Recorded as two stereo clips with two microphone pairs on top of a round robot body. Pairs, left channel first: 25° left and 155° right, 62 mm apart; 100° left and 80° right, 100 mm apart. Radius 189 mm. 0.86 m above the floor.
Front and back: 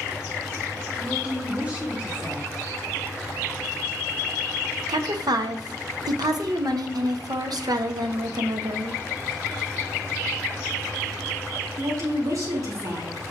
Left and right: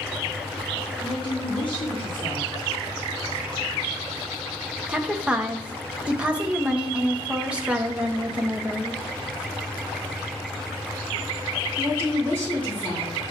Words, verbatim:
Chapter five. Deposit your money in a forest rather than with a notary. What do you wish me to say?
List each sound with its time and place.
1.0 s a woman speaking: 135° left, 2 m
4.9 s a woman speaking: 160° right, 1.0 m
11.8 s a woman speaking: 175° left, 4.5 m